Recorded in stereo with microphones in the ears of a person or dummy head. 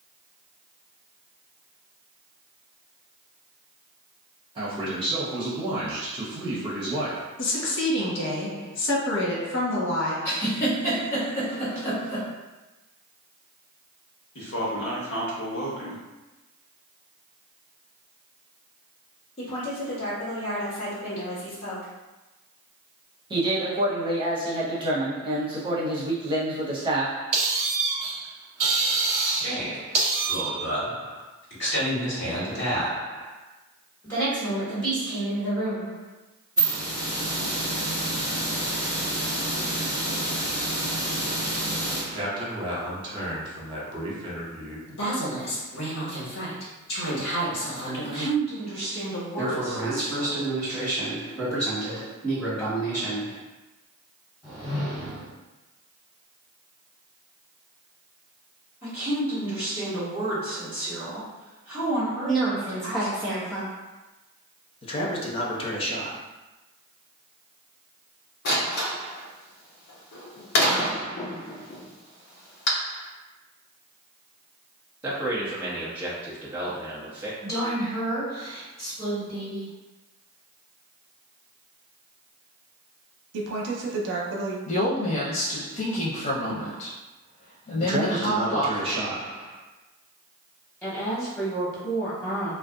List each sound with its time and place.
4.5 s a man speaking: 25° right (ahead or behind), 0.6 m
7.4 s a woman speaking: 65° left (ahead or behind), 0.8 m
10.2 s a giggle: 15° left (ahead or behind), 1.2 m
14.3 s a man speaking: 70° left (ahead or behind), 1.0 m
19.4 s a woman speaking: 30° left (ahead or behind), 1.0 m
23.3 s a man speaking: 25° right (ahead or behind), 0.7 m
27.3 s a squeak: 15° right (ahead or behind), 1.1 m
29.4 s a man speaking: 60° left (ahead or behind), 1.2 m
34.0 s a woman speaking: 10° left (ahead or behind), 1.8 m
36.6 s a hiss: 40° left (ahead or behind), 1.0 m
42.1 s a man speaking: 25° right (ahead or behind), 0.7 m
44.9 s a woman speaking: 75° left (ahead or behind), 1.2 m
48.0 s a woman speaking: 25° left (ahead or behind), 1.1 m
49.4 s a man speaking: 5° left (ahead or behind), 1.6 m
54.4 s a whoosh: 15° left (ahead or behind), 1.9 m
58.8 s a woman speaking: 10° right (ahead or behind), 1.2 m
62.3 s a woman speaking: centre (ahead or behind), 0.5 m
64.8 s a man speaking: 35° left (ahead or behind), 0.6 m
68.5 s a door slam: 60° left (ahead or behind), 0.7 m
75.0 s a man speaking: 10° right (ahead or behind), 0.6 m
77.4 s a woman speaking: 20° left (ahead or behind), 1.9 m
83.3 s a woman speaking: 65° right (ahead or behind), 0.7 m
84.7 s a woman speaking: 45° left (ahead or behind), 0.6 m
87.8 s a man speaking: 35° right (ahead or behind), 0.7 m
90.8 s a woman speaking: 5° left (ahead or behind), 0.6 m